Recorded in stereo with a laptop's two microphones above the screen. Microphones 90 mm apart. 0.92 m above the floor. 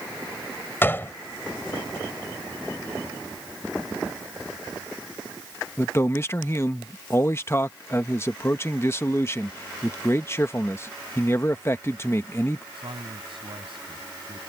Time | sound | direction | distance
0.8 | a gunshot | 25° left (ahead or behind) | ?
5.8 | a man speaking | 30° left (ahead or behind) | ?
12.7 | a man speaking | 65° right (ahead or behind) | ?